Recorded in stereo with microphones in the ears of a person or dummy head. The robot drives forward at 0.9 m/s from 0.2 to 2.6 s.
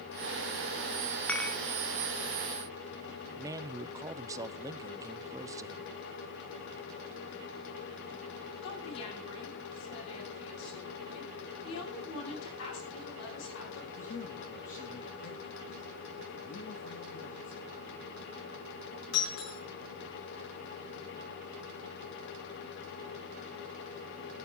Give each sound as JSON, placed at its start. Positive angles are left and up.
{"t": 1.3, "sound": "dishes clattering", "side_deg": 5, "distance_m": 1.0}
{"t": 3.4, "sound": "a man speaking", "side_deg": -20, "distance_m": 0.5}
{"t": 8.6, "sound": "a woman speaking", "side_deg": 65, "distance_m": 9.5}
{"t": 14.0, "sound": "a man speaking", "side_deg": 35, "distance_m": 1.7}
{"t": 19.1, "sound": "breaking glass", "side_deg": 70, "distance_m": 6.0}